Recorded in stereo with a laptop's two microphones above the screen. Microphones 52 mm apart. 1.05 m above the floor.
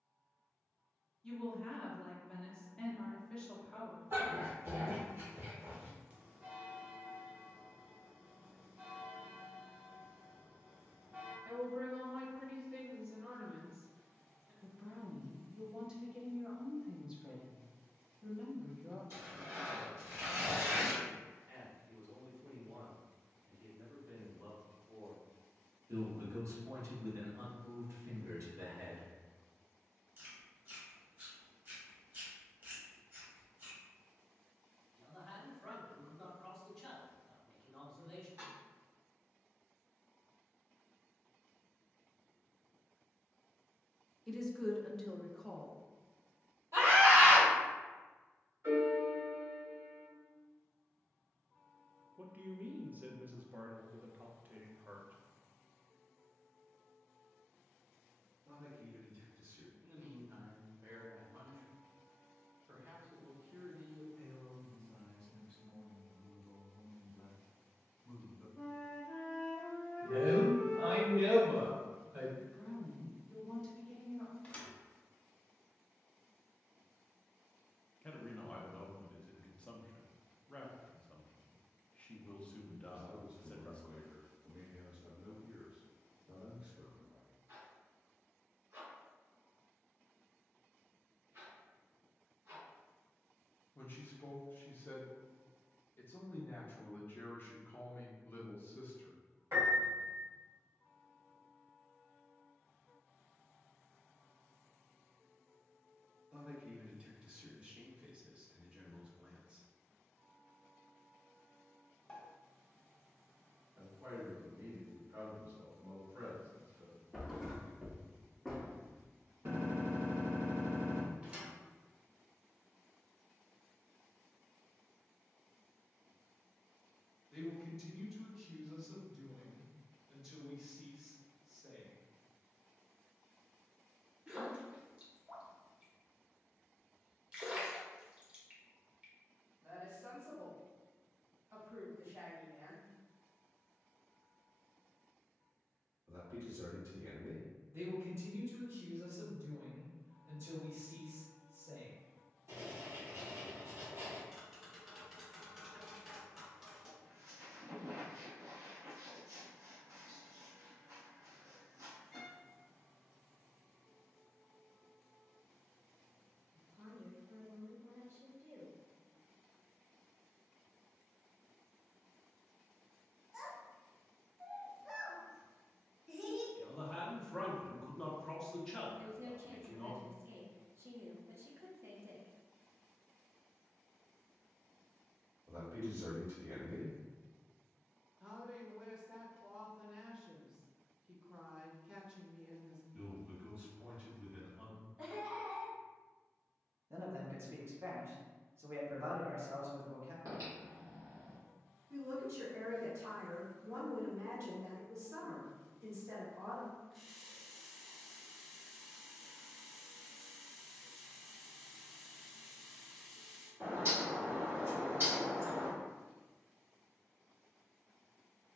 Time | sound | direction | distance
1.2 | a woman speaking | 15° left (ahead or behind) | 0.9 m
4.1 | a dog barking | 55° right (ahead or behind) | 1.7 m
6.1 | a bell | 25° right (ahead or behind) | 0.5 m
11.4 | a woman speaking | 30° right (ahead or behind) | 0.6 m
14.6 | a woman speaking | 15° right (ahead or behind) | 0.6 m
19.1 | tearing paper | 75° right (ahead or behind) | 1.6 m
21.5 | a man speaking | 55° right (ahead or behind) | 1.2 m
25.9 | a man speaking | 75° right (ahead or behind) | 1.0 m
30.2 | chewing | 35° right (ahead or behind) | 0.8 m
35.0 | a man speaking | 5° left (ahead or behind) | 1.4 m
38.4 | a snare drum | 60° right (ahead or behind) | 1.3 m
44.3 | a woman speaking | 5° left (ahead or behind) | 0.5 m
46.7 | a scream | 70° right (ahead or behind) | 1.9 m
48.6 | a piano | 65° right (ahead or behind) | 2.0 m
52.2 | a man speaking | 35° right (ahead or behind) | 0.5 m
58.5 | a man speaking | 75° right (ahead or behind) | 1.5 m
59.8 | a man speaking | 45° right (ahead or behind) | 0.7 m
64.2 | a man speaking | 10° left (ahead or behind) | 1.5 m
68.6 | a flute | 30° left (ahead or behind) | 0.9 m
70.0 | a man speaking | 55° right (ahead or behind) | 1.0 m
72.4 | a woman speaking | centre (ahead or behind) | 1.3 m
74.4 | a thud | 25° left (ahead or behind) | 0.5 m
78.0 | a man speaking | 20° left (ahead or behind) | 0.6 m
82.9 | a man speaking | 25° right (ahead or behind) | 0.8 m
87.5 | a zipper | 75° right (ahead or behind) | 1.7 m
93.8 | a man speaking | 40° left (ahead or behind) | 0.6 m
99.5 | a piano | 75° right (ahead or behind) | 1.8 m
106.3 | a man speaking | 25° right (ahead or behind) | 0.9 m
112.1 | a pop | 10° left (ahead or behind) | 1.4 m
113.8 | a man speaking | 80° right | 1.8 m
117.1 | a thud | centre (ahead or behind) | 1.1 m
119.5 | a gunshot | 55° right (ahead or behind) | 1.1 m
121.2 | a thud | 25° right (ahead or behind) | 1.4 m
127.3 | a man speaking | 5° right (ahead or behind) | 1.2 m
134.3 | a splash | 25° right (ahead or behind) | 0.7 m
139.6 | a woman speaking | 55° right (ahead or behind) | 1.8 m
146.1 | a man speaking | 75° right (ahead or behind) | 1.6 m
147.7 | a man speaking | 75° right (ahead or behind) | 1.8 m
152.5 | writing | 65° right (ahead or behind) | 1.7 m
154.3 | tapping | 10° right (ahead or behind) | 1.1 m
157.0 | a squeak | 70° right (ahead or behind) | 1.0 m
162.1 | a violin | 5° left (ahead or behind) | 0.5 m
166.5 | a woman speaking | 60° right (ahead or behind) | 0.9 m
173.3 | a child speaking | 10° right (ahead or behind) | 1.0 m
176.6 | a man speaking | 10° left (ahead or behind) | 0.9 m
179.0 | a woman speaking | 50° right (ahead or behind) | 0.6 m
185.5 | a man speaking | 70° right (ahead or behind) | 1.9 m
188.2 | a woman speaking | 15° right (ahead or behind) | 0.5 m
192.9 | a man speaking | 25° right (ahead or behind) | 1.4 m
195.0 | laughter | 20° right (ahead or behind) | 1.0 m
196.9 | a man speaking | 55° right (ahead or behind) | 0.7 m
200.2 | breathing | 80° right | 1.4 m
201.9 | a woman speaking | 65° right (ahead or behind) | 1.5 m
206.9 | a running tap | centre (ahead or behind) | 0.7 m
213.6 | a bird | 50° right (ahead or behind) | 1.2 m